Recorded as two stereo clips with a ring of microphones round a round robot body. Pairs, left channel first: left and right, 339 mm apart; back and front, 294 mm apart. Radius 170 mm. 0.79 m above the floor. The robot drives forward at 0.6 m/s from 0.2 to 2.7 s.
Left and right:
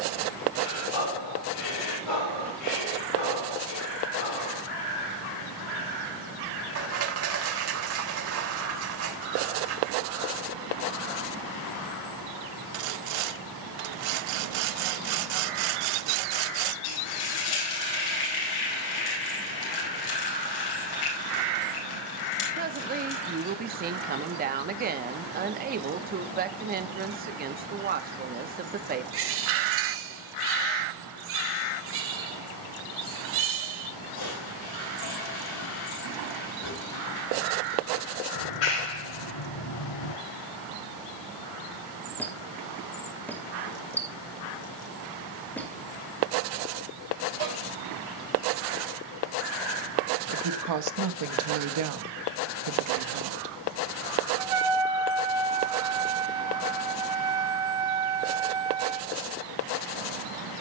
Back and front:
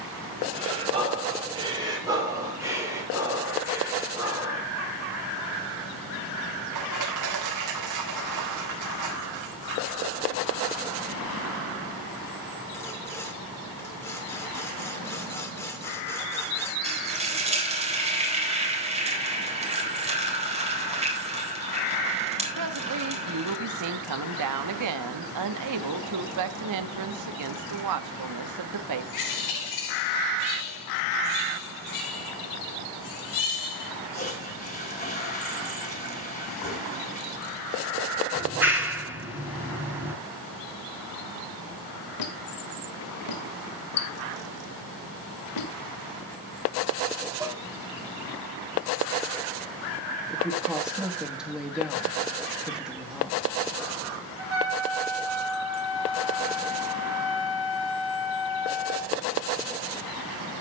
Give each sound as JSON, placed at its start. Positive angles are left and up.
{"t": 0.5, "sound": "breathing", "azimuth_deg": 70, "distance_m": 7.5}
{"t": 6.7, "sound": "crushing", "azimuth_deg": -40, "distance_m": 2.5}
{"t": 12.7, "sound": "sawing", "azimuth_deg": -95, "distance_m": 0.8}
{"t": 16.8, "sound": "frying", "azimuth_deg": 70, "distance_m": 4.0}
{"t": 22.6, "sound": "a woman speaking", "azimuth_deg": -25, "distance_m": 1.0}
{"t": 29.1, "sound": "a bird", "azimuth_deg": -145, "distance_m": 2.5}
{"t": 34.1, "sound": "a toilet flushing", "azimuth_deg": 115, "distance_m": 9.0}
{"t": 38.4, "sound": "a clap", "azimuth_deg": 85, "distance_m": 7.5}
{"t": 42.2, "sound": "a squeak", "azimuth_deg": 175, "distance_m": 2.0}
{"t": 47.4, "sound": "a violin", "azimuth_deg": -80, "distance_m": 3.0}
{"t": 50.3, "sound": "a woman speaking", "azimuth_deg": -85, "distance_m": 1.1}
{"t": 54.4, "sound": "a trumpet", "azimuth_deg": -55, "distance_m": 3.5}